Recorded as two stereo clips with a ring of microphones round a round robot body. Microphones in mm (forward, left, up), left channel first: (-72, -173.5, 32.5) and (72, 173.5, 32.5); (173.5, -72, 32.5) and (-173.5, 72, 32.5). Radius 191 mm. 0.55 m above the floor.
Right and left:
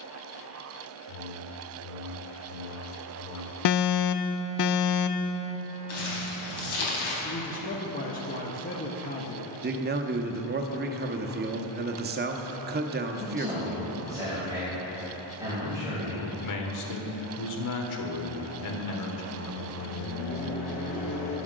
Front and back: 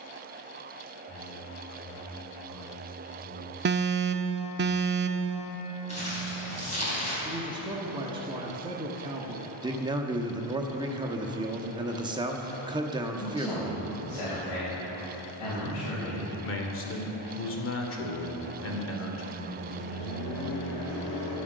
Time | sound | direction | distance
1.1 | a whoosh | 110° right | 0.7 m
3.6 | an alarm | 145° right | 0.5 m
5.9 | crumpling | 95° right | 4 m
7.2 | a man speaking | 140° right | 1.0 m
9.6 | a man speaking | 95° left | 0.6 m
13.2 | a man speaking | 15° right | 4 m
16.4 | a man speaking | 75° right | 1.6 m
19.3 | a microwave | 80° right | 3.5 m